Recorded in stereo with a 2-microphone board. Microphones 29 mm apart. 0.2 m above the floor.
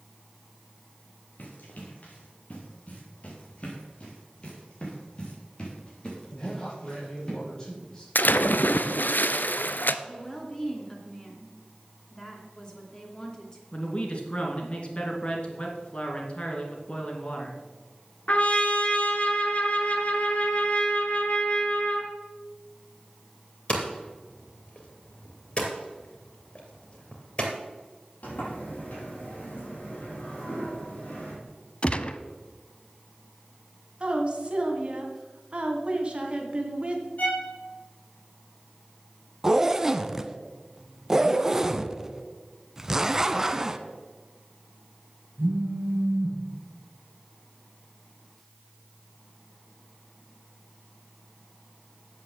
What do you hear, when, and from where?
1.4 s running footsteps: 60° left (ahead or behind), 4 m; by 7.3 s 30° left (ahead or behind), 6 m
6.3 s a man speaking: 30° left (ahead or behind), 6 m
8.2 s a splash: 80° left, 0.5 m
10.1 s a woman speaking: 20° left (ahead or behind), 2.5 m
13.7 s a man speaking: 35° left (ahead or behind), 2 m
18.3 s a trumpet: 45° left (ahead or behind), 1.3 m
23.7 s hammering: 35° left (ahead or behind), 2.5 m
28.2 s a sliding door: 55° left (ahead or behind), 5.5 m
31.8 s a gunshot: 35° left (ahead or behind), 0.5 m
34.0 s a woman speaking: 40° right (ahead or behind), 2.0 m
37.2 s a violin: 60° left (ahead or behind), 6 m
39.4 s a zipper: 20° right (ahead or behind), 0.6 m
45.4 s a phone buzzing: 35° right (ahead or behind), 3.5 m